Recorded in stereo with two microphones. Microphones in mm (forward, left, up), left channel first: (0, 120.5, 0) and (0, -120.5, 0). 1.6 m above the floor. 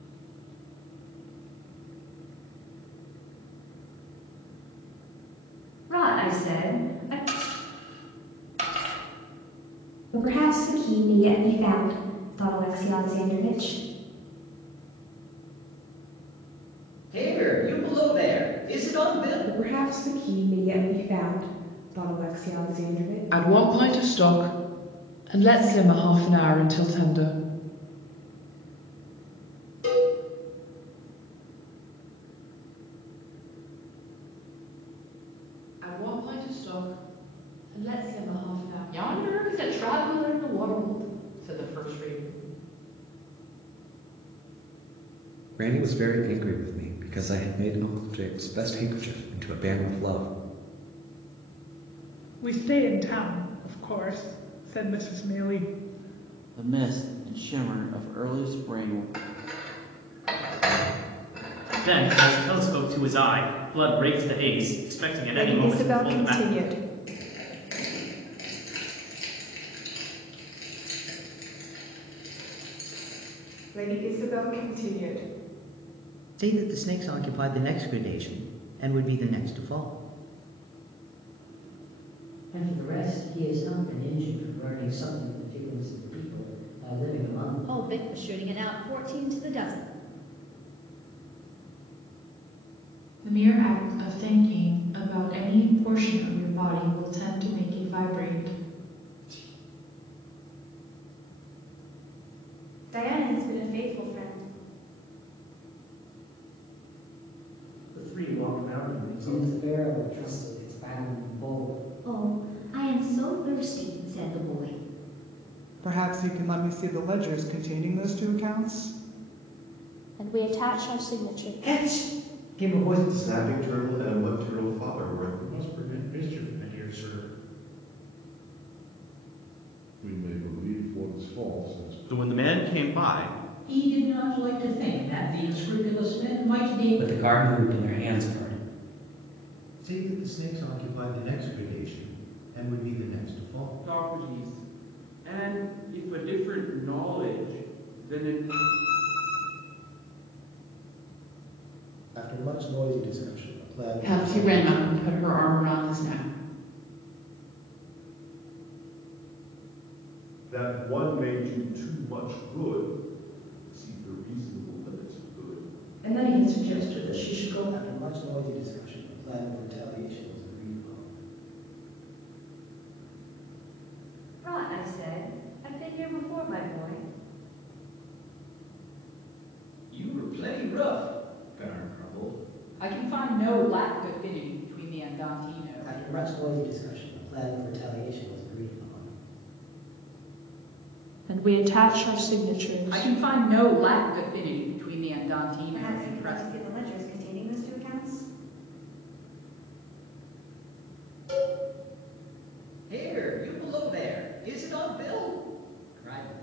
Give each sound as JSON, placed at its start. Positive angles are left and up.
{"t": 5.9, "sound": "a woman speaking", "side_deg": 75, "distance_m": 1.4}
{"t": 7.3, "sound": "a dropped coin", "side_deg": -30, "distance_m": 1.0}
{"t": 10.1, "sound": "a woman speaking", "side_deg": 80, "distance_m": 1.7}
{"t": 17.1, "sound": "a man speaking", "side_deg": 80, "distance_m": 1.8}
{"t": 19.5, "sound": "a woman speaking", "side_deg": -35, "distance_m": 0.8}
{"t": 23.3, "sound": "a woman speaking", "side_deg": 55, "distance_m": 0.5}
{"t": 29.8, "sound": "a cowbell", "side_deg": 60, "distance_m": 1.7}
{"t": 35.8, "sound": "a woman speaking", "side_deg": -45, "distance_m": 1.9}
{"t": 38.9, "sound": "a woman speaking", "side_deg": -5, "distance_m": 1.7}
{"t": 45.6, "sound": "a man speaking", "side_deg": -40, "distance_m": 0.6}
{"t": 52.4, "sound": "a woman speaking", "side_deg": 50, "distance_m": 0.6}
{"t": 56.6, "sound": "a man speaking", "side_deg": -20, "distance_m": 0.6}
{"t": 59.1, "sound": "dishes clattering", "side_deg": -5, "distance_m": 1.2}
{"t": 61.9, "sound": "a man speaking", "side_deg": -65, "distance_m": 0.8}
{"t": 65.3, "sound": "a woman speaking", "side_deg": 0, "distance_m": 0.7}
{"t": 67.1, "sound": "crushing", "side_deg": 55, "distance_m": 1.2}
{"t": 73.7, "sound": "a woman speaking", "side_deg": 10, "distance_m": 1.9}
{"t": 76.4, "sound": "a man speaking", "side_deg": -60, "distance_m": 0.5}
{"t": 82.5, "sound": "a man speaking", "side_deg": 20, "distance_m": 1.7}
{"t": 87.7, "sound": "a woman speaking", "side_deg": -30, "distance_m": 0.7}
{"t": 93.2, "sound": "a woman speaking", "side_deg": -45, "distance_m": 1.6}
{"t": 99.3, "sound": "whispering", "side_deg": -55, "distance_m": 1.0}
{"t": 102.9, "sound": "a woman speaking", "side_deg": -40, "distance_m": 1.8}
{"t": 108.0, "sound": "a man speaking", "side_deg": 60, "distance_m": 1.7}
{"t": 109.3, "sound": "a man speaking", "side_deg": 20, "distance_m": 1.6}
{"t": 112.0, "sound": "a woman speaking", "side_deg": -60, "distance_m": 2.5}
{"t": 115.8, "sound": "a woman speaking", "side_deg": -25, "distance_m": 0.5}
{"t": 120.2, "sound": "a woman speaking", "side_deg": 15, "distance_m": 0.6}
{"t": 121.6, "sound": "a man speaking", "side_deg": 30, "distance_m": 1.3}
{"t": 123.1, "sound": "a man speaking", "side_deg": -30, "distance_m": 2.0}
{"t": 125.4, "sound": "a man speaking", "side_deg": -50, "distance_m": 1.8}
{"t": 130.0, "sound": "a man speaking", "side_deg": -40, "distance_m": 0.6}
{"t": 132.1, "sound": "a man speaking", "side_deg": 65, "distance_m": 0.5}
{"t": 133.7, "sound": "a man speaking", "side_deg": 40, "distance_m": 1.8}
{"t": 137.0, "sound": "a man speaking", "side_deg": -35, "distance_m": 1.0}
{"t": 139.8, "sound": "a man speaking", "side_deg": -85, "distance_m": 1.1}
{"t": 143.8, "sound": "a man speaking", "side_deg": -55, "distance_m": 0.8}
{"t": 148.5, "sound": "a violin", "side_deg": -10, "distance_m": 1.4}
{"t": 152.2, "sound": "a man speaking", "side_deg": -20, "distance_m": 1.0}
{"t": 154.0, "sound": "a woman speaking", "side_deg": 35, "distance_m": 1.1}
{"t": 160.5, "sound": "a man speaking", "side_deg": 10, "distance_m": 1.9}
{"t": 166.0, "sound": "a woman speaking", "side_deg": 75, "distance_m": 1.7}
{"t": 167.7, "sound": "a man speaking", "side_deg": -25, "distance_m": 1.9}
{"t": 174.4, "sound": "a woman speaking", "side_deg": 15, "distance_m": 1.8}
{"t": 179.9, "sound": "a man speaking", "side_deg": 50, "distance_m": 1.8}
{"t": 182.8, "sound": "a woman speaking", "side_deg": 30, "distance_m": 1.4}
{"t": 185.8, "sound": "a man speaking", "side_deg": 80, "distance_m": 1.7}
{"t": 191.3, "sound": "a woman speaking", "side_deg": -75, "distance_m": 0.5}
{"t": 192.9, "sound": "a woman speaking", "side_deg": -60, "distance_m": 0.8}
{"t": 195.7, "sound": "a woman speaking", "side_deg": -30, "distance_m": 1.5}
{"t": 201.3, "sound": "a cowbell", "side_deg": -20, "distance_m": 1.9}
{"t": 202.9, "sound": "a man speaking", "side_deg": -45, "distance_m": 0.8}